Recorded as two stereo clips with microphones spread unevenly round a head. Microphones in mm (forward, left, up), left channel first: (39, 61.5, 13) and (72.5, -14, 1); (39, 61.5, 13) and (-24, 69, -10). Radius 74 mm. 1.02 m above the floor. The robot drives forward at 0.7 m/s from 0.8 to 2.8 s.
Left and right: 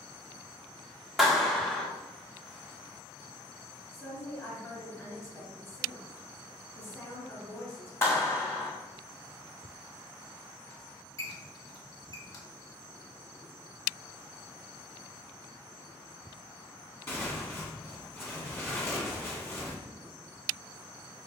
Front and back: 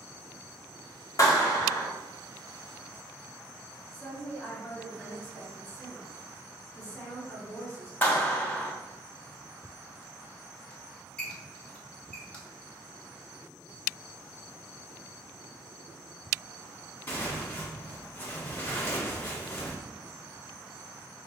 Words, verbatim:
Suddenly I heard an unexpected sound, the sound of voices.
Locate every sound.
1.2 s a clap: 25° left, 1.5 m; by 1.9 s 30° left, 1.1 m
3.9 s a woman speaking: 65° left, 2 m
8.0 s a clap: 55° left, 1.4 m
10.7 s a squeak: 70° left, 2 m
17.1 s tearing paper: 55° left, 1.7 m